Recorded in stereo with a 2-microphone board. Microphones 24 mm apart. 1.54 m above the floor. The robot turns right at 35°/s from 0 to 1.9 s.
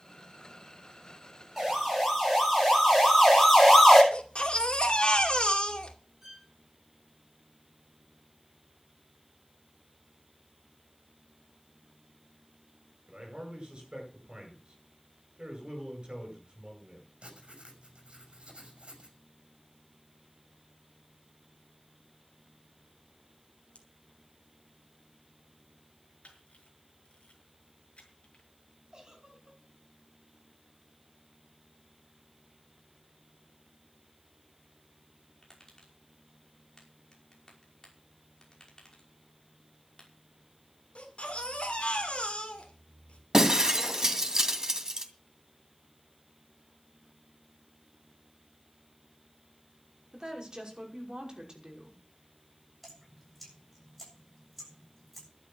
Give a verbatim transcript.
I hardly suspect the Pineys. There is little intelligence among them. That is just what we want her to do.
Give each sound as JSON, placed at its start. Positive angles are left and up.
{"t": 1.6, "sound": "a siren", "side_deg": -10, "distance_m": 7.5}
{"t": 4.1, "sound": "a baby crying", "side_deg": 45, "distance_m": 2.5}
{"t": 6.2, "sound": "a violin", "side_deg": -15, "distance_m": 4.5}
{"t": 13.1, "sound": "a man speaking", "side_deg": -45, "distance_m": 9.0}
{"t": 17.2, "sound": "writing", "side_deg": -50, "distance_m": 6.0}
{"t": 23.8, "sound": "a pop", "side_deg": 60, "distance_m": 3.5}
{"t": 26.2, "sound": "a camera shutter", "side_deg": 60, "distance_m": 6.5}
{"t": 28.9, "sound": "a giggle", "side_deg": -30, "distance_m": 3.5}
{"t": 35.4, "sound": "tapping", "side_deg": 35, "distance_m": 5.5}
{"t": 41.0, "sound": "a baby crying", "side_deg": 60, "distance_m": 4.0}
{"t": 43.3, "sound": "breaking glass", "side_deg": -30, "distance_m": 2.5}
{"t": 50.1, "sound": "a woman speaking", "side_deg": -30, "distance_m": 5.5}
{"t": 52.8, "sound": "dripping", "side_deg": 5, "distance_m": 8.0}